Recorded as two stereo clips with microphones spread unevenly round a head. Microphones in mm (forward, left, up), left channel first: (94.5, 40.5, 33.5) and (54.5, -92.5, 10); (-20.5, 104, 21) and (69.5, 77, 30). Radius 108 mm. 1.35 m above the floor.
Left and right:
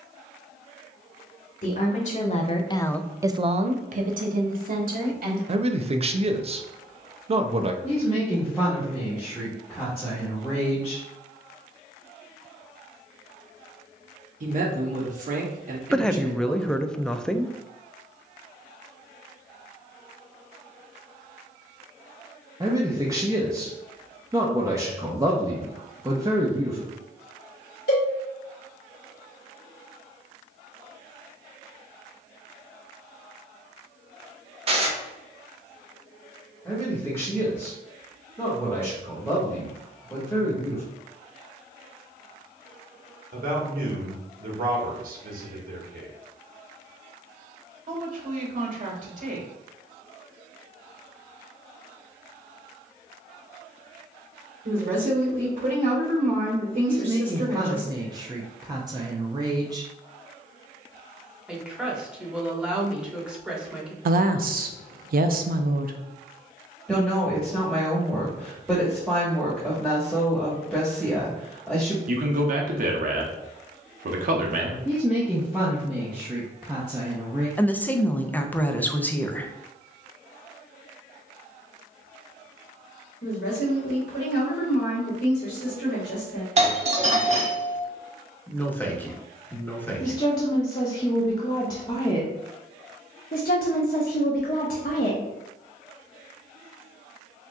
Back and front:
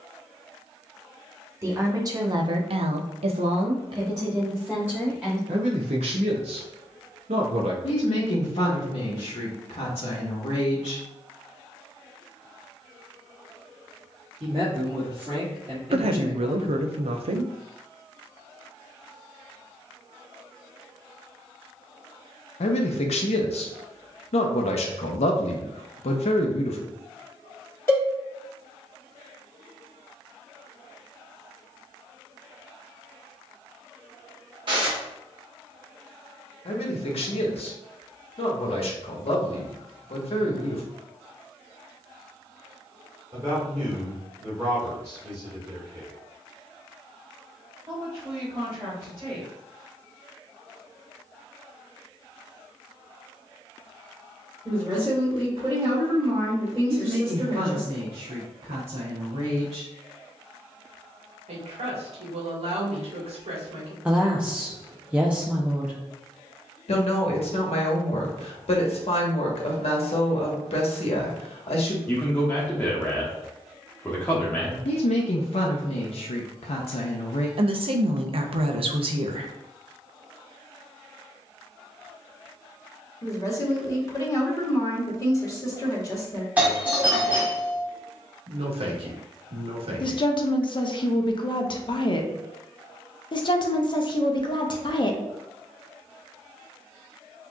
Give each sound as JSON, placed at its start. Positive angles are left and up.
{"t": 1.6, "sound": "a woman speaking", "azimuth_deg": 45, "distance_m": 1.3}
{"t": 5.5, "sound": "a man speaking", "azimuth_deg": -60, "distance_m": 0.6}
{"t": 7.8, "sound": "a woman speaking", "azimuth_deg": 155, "distance_m": 1.1}
{"t": 14.4, "sound": "a man speaking", "azimuth_deg": -80, "distance_m": 1.5}
{"t": 15.9, "sound": "a woman speaking", "azimuth_deg": -15, "distance_m": 0.5}
{"t": 22.6, "sound": "a man speaking", "azimuth_deg": 175, "distance_m": 0.6}
{"t": 27.9, "sound": "a cowbell", "azimuth_deg": 100, "distance_m": 1.8}
{"t": 34.7, "sound": "dishes clattering", "azimuth_deg": -60, "distance_m": 0.9}
{"t": 36.6, "sound": "a man speaking", "azimuth_deg": 150, "distance_m": 1.3}
{"t": 43.3, "sound": "a man speaking", "azimuth_deg": -95, "distance_m": 1.7}
{"t": 47.9, "sound": "a woman speaking", "azimuth_deg": -85, "distance_m": 2.0}
{"t": 54.6, "sound": "a woman speaking", "azimuth_deg": -85, "distance_m": 1.9}
{"t": 56.9, "sound": "a woman speaking", "azimuth_deg": -45, "distance_m": 0.8}
{"t": 61.5, "sound": "a woman speaking", "azimuth_deg": -25, "distance_m": 1.6}
{"t": 64.0, "sound": "a woman speaking", "azimuth_deg": -100, "distance_m": 0.5}
{"t": 66.9, "sound": "a woman speaking", "azimuth_deg": 160, "distance_m": 1.2}
{"t": 72.1, "sound": "a man speaking", "azimuth_deg": -120, "distance_m": 0.8}
{"t": 74.8, "sound": "a woman speaking", "azimuth_deg": 165, "distance_m": 0.6}
{"t": 77.6, "sound": "a woman speaking", "azimuth_deg": -5, "distance_m": 0.7}
{"t": 83.2, "sound": "a woman speaking", "azimuth_deg": 110, "distance_m": 1.7}
{"t": 86.6, "sound": "a doorbell", "azimuth_deg": -95, "distance_m": 0.8}
{"t": 88.5, "sound": "a man speaking", "azimuth_deg": -5, "distance_m": 1.2}
{"t": 90.0, "sound": "a woman speaking", "azimuth_deg": 145, "distance_m": 0.8}
{"t": 93.3, "sound": "a woman speaking", "azimuth_deg": 125, "distance_m": 0.9}